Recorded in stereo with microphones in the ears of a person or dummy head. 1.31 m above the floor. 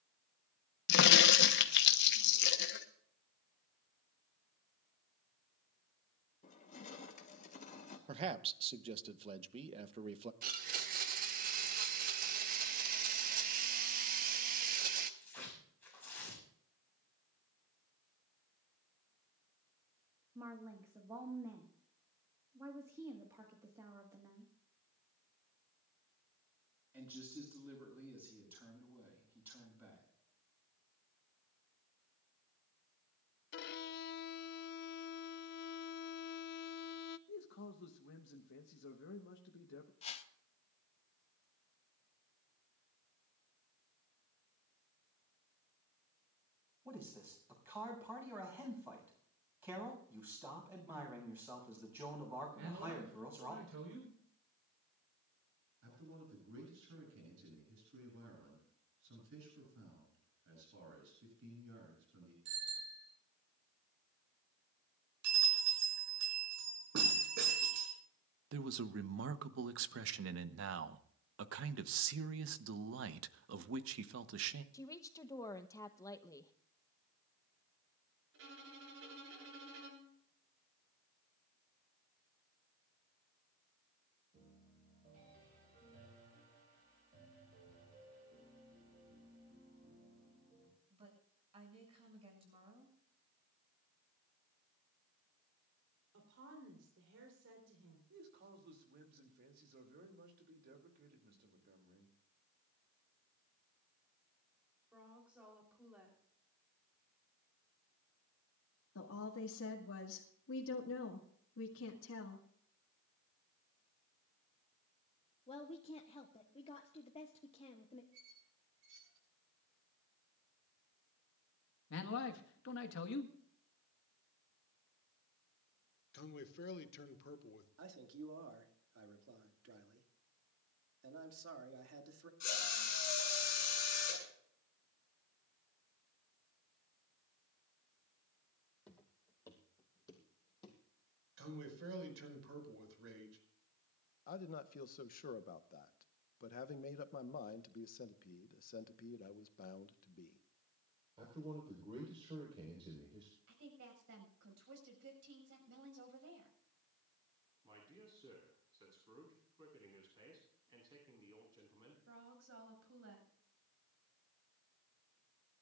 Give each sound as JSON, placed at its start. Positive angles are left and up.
{"t": 0.9, "sound": "a crack", "side_deg": 55, "distance_m": 1.0}
{"t": 6.4, "sound": "crushing", "side_deg": 35, "distance_m": 1.5}
{"t": 8.1, "sound": "a man speaking", "side_deg": -35, "distance_m": 0.8}
{"t": 10.4, "sound": "a blender", "side_deg": -45, "distance_m": 1.0}
{"t": 15.2, "sound": "tearing paper", "side_deg": 5, "distance_m": 7.5}
{"t": 20.4, "sound": "a woman speaking", "side_deg": -15, "distance_m": 1.6}
{"t": 26.9, "sound": "a man speaking", "side_deg": -10, "distance_m": 8.5}
{"t": 33.5, "sound": "a violin", "side_deg": 60, "distance_m": 0.5}
{"t": 37.3, "sound": "a man speaking", "side_deg": 60, "distance_m": 1.0}
{"t": 40.0, "sound": "a whoosh", "side_deg": 35, "distance_m": 0.9}
{"t": 46.9, "sound": "a man speaking", "side_deg": -10, "distance_m": 7.0}
{"t": 52.5, "sound": "a man speaking", "side_deg": -80, "distance_m": 4.0}
{"t": 55.8, "sound": "a man speaking", "side_deg": -75, "distance_m": 8.5}
{"t": 62.5, "sound": "a bicycle bell", "side_deg": -65, "distance_m": 7.0}
{"t": 65.2, "sound": "a bell", "side_deg": -60, "distance_m": 5.0}
{"t": 68.5, "sound": "a man speaking", "side_deg": -70, "distance_m": 0.9}
{"t": 74.7, "sound": "a woman speaking", "side_deg": 20, "distance_m": 1.0}
{"t": 78.3, "sound": "a violin", "side_deg": -75, "distance_m": 9.0}
{"t": 84.3, "sound": "a piano", "side_deg": -45, "distance_m": 8.0}
{"t": 90.9, "sound": "a woman speaking", "side_deg": -30, "distance_m": 7.5}
{"t": 96.1, "sound": "a woman speaking", "side_deg": -75, "distance_m": 3.5}
{"t": 98.1, "sound": "a man speaking", "side_deg": -55, "distance_m": 3.0}
{"t": 104.9, "sound": "a woman speaking", "side_deg": -10, "distance_m": 3.5}
{"t": 109.0, "sound": "a woman speaking", "side_deg": 85, "distance_m": 2.0}
{"t": 115.5, "sound": "a woman speaking", "side_deg": 25, "distance_m": 1.1}
{"t": 118.1, "sound": "a squeak", "side_deg": -70, "distance_m": 8.5}
{"t": 121.9, "sound": "a man speaking", "side_deg": 65, "distance_m": 1.6}
{"t": 126.1, "sound": "a man speaking", "side_deg": 60, "distance_m": 1.5}
{"t": 127.8, "sound": "a man speaking", "side_deg": -90, "distance_m": 2.5}
{"t": 132.4, "sound": "a drill", "side_deg": 35, "distance_m": 7.0}
{"t": 138.9, "sound": "footsteps", "side_deg": 5, "distance_m": 2.5}
{"t": 141.4, "sound": "a man speaking", "side_deg": -80, "distance_m": 5.5}
{"t": 144.3, "sound": "a man speaking", "side_deg": 40, "distance_m": 0.7}
{"t": 151.2, "sound": "a man speaking", "side_deg": -30, "distance_m": 4.0}
{"t": 153.5, "sound": "a woman speaking", "side_deg": -70, "distance_m": 6.0}
{"t": 157.6, "sound": "a man speaking", "side_deg": -20, "distance_m": 9.0}
{"t": 162.1, "sound": "a woman speaking", "side_deg": -90, "distance_m": 6.5}